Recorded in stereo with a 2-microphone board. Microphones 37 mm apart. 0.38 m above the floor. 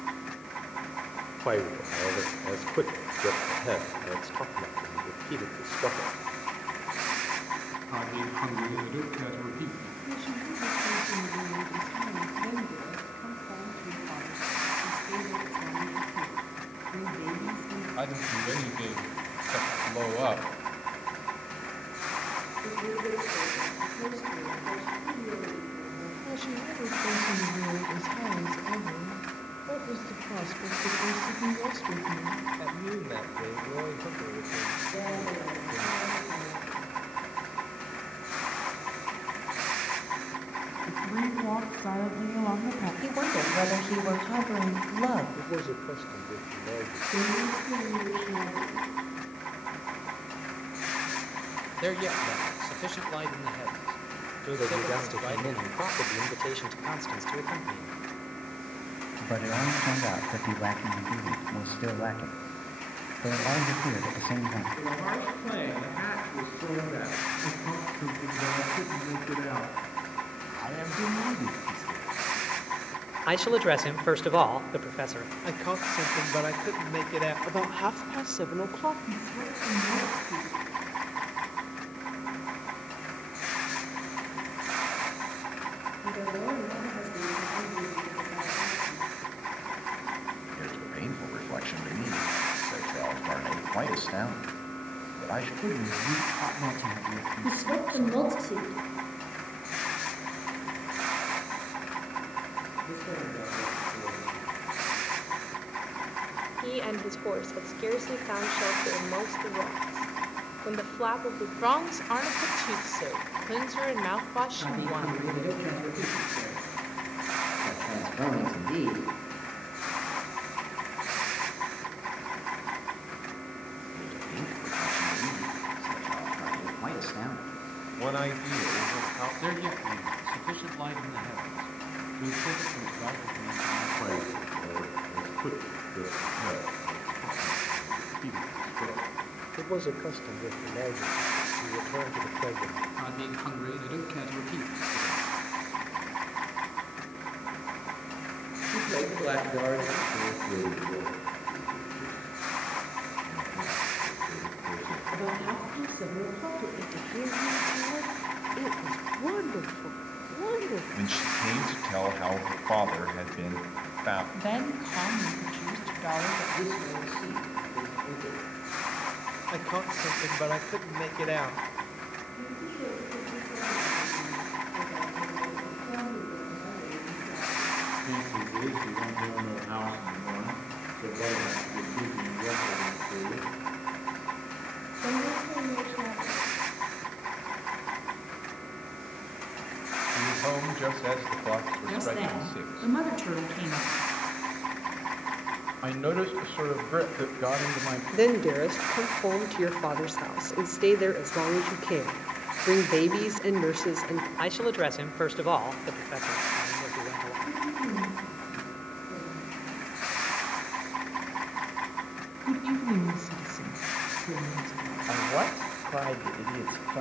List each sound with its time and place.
1.4 s a man speaking: centre (ahead or behind), 1.4 m
7.9 s a man speaking: 70° right (ahead or behind), 4.5 m
10.1 s a woman speaking: 5° left (ahead or behind), 4.5 m
12.4 s a woman speaking: 60° right (ahead or behind), 3.5 m
18.0 s a man speaking: 10° right (ahead or behind), 2.5 m
22.6 s a woman speaking: 5° left (ahead or behind), 8.5 m
26.2 s a woman speaking: 5° right (ahead or behind), 2.0 m
32.6 s a man speaking: 55° right (ahead or behind), 1.4 m
34.9 s a woman speaking: 80° left, 9 m
40.9 s a woman speaking: 50° left (ahead or behind), 3 m
43.0 s a woman speaking: 5° left (ahead or behind), 2.5 m
45.4 s a man speaking: 5° right (ahead or behind), 1.1 m
47.1 s a woman speaking: 55° right (ahead or behind), 5 m
51.8 s a man speaking: 5° right (ahead or behind), 1.7 m
54.6 s a man speaking: 15° left (ahead or behind), 1.3 m
59.2 s a man speaking: 40° left (ahead or behind), 2.5 m
64.8 s a woman speaking: 60° left (ahead or behind), 7.5 m
67.4 s a man speaking: 65° left (ahead or behind), 3.5 m
70.5 s a man speaking: 20° right (ahead or behind), 3 m
73.2 s a man speaking: 15° right (ahead or behind), 1.1 m
75.4 s a man speaking: 5° left (ahead or behind), 1.2 m
77.5 s a woman speaking: 20° right (ahead or behind), 1.0 m
79.1 s a woman speaking: 70° left (ahead or behind), 4 m
86.0 s a woman speaking: 20° right (ahead or behind), 7 m
90.6 s a man speaking: 30° left (ahead or behind), 2.5 m
95.6 s a man speaking: 55° right (ahead or behind), 2.5 m
97.4 s a woman speaking: 5° left (ahead or behind), 7 m
102.9 s a man speaking: 65° left (ahead or behind), 9.5 m
106.6 s a woman speaking: 10° left (ahead or behind), 1.4 m
111.6 s a woman speaking: centre (ahead or behind), 1.3 m
114.6 s a man speaking: 80° right, 8.5 m
117.7 s a man speaking: 25° right (ahead or behind), 8.5 m
124.0 s a man speaking: 25° left (ahead or behind), 4 m
128.0 s a man speaking: 25° left (ahead or behind), 2.5 m
129.4 s a man speaking: 40° right (ahead or behind), 2.5 m
134.0 s a man speaking: 45° left (ahead or behind), 4 m
139.6 s a man speaking: 30° left (ahead or behind), 1.5 m
143.0 s a man speaking: 5° left (ahead or behind), 3.5 m
148.7 s a woman speaking: 25° left (ahead or behind), 5.5 m
150.1 s a man speaking: 65° left (ahead or behind), 5.5 m
155.1 s a woman speaking: 50° right (ahead or behind), 6.5 m
156.8 s a woman speaking: 25° left (ahead or behind), 1.5 m
160.9 s a man speaking: 15° right (ahead or behind), 2.5 m
164.3 s a woman speaking: 10° left (ahead or behind), 3 m
166.5 s a man speaking: 35° left (ahead or behind), 8 m
169.5 s a man speaking: 10° left (ahead or behind), 1.5 m
172.4 s a woman speaking: 75° left (ahead or behind), 8.5 m
178.1 s a man speaking: 75° right (ahead or behind), 6 m
185.0 s a woman speaking: 55° right (ahead or behind), 3 m
190.2 s a man speaking: 30° right (ahead or behind), 2 m
191.9 s a woman speaking: 10° right (ahead or behind), 6 m
195.8 s a man speaking: 40° right (ahead or behind), 2.0 m
198.1 s a woman speaking: 15° right (ahead or behind), 1.3 m
204.4 s a man speaking: 20° left (ahead or behind), 0.9 m
207.4 s a woman speaking: 75° left (ahead or behind), 9.5 m
212.5 s a woman speaking: 15° right (ahead or behind), 3 m
215.1 s a woman speaking: 45° right (ahead or behind), 1.9 m